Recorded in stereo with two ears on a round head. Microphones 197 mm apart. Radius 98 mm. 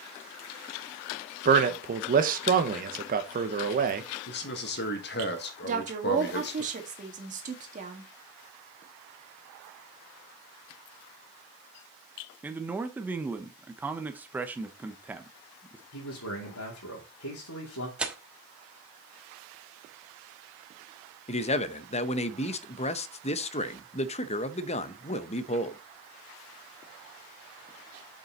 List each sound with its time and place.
1.4 s a man speaking: 40° right (ahead or behind), 1.2 m
4.3 s a man speaking: 50° left (ahead or behind), 1.7 m
5.6 s a woman speaking: 35° right (ahead or behind), 1.9 m
12.4 s a man speaking: 10° right (ahead or behind), 1.0 m
15.9 s a man speaking: 75° left (ahead or behind), 2.5 m
18.0 s tearing paper: 5° right (ahead or behind), 1.1 m
21.3 s a man speaking: 30° left (ahead or behind), 0.7 m